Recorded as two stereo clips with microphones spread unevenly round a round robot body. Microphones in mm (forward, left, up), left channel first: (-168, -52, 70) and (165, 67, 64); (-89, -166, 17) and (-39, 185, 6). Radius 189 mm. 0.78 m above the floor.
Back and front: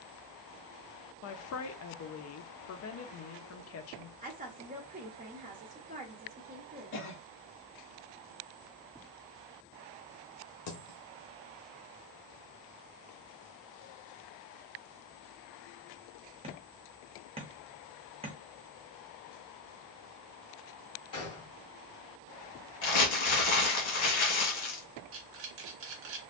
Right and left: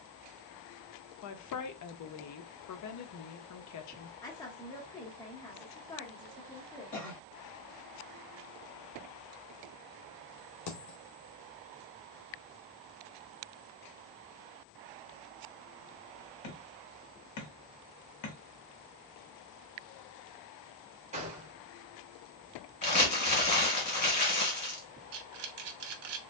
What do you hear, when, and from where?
1.2 s a woman speaking: 125° right, 0.5 m
4.2 s a woman speaking: 25° right, 0.7 m
6.9 s a cough: 155° right, 1.9 m
10.7 s a dropped coin: 120° right, 0.6 m
16.4 s hammering: 55° right, 0.7 m
21.1 s a gunshot: 150° left, 1.4 m
22.8 s crumpling: 160° right, 1.6 m
25.1 s breathing: 75° left, 0.5 m